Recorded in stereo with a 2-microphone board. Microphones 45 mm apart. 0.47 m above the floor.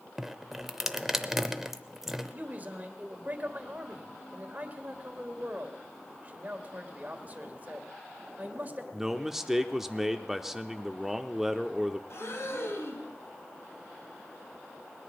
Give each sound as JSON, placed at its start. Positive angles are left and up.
{"t": 0.2, "sound": "dripping", "side_deg": -5, "distance_m": 0.7}
{"t": 2.2, "sound": "a man speaking", "side_deg": -35, "distance_m": 1.5}
{"t": 8.9, "sound": "a man speaking", "side_deg": -5, "distance_m": 0.7}
{"t": 12.1, "sound": "breathing", "side_deg": 75, "distance_m": 2.0}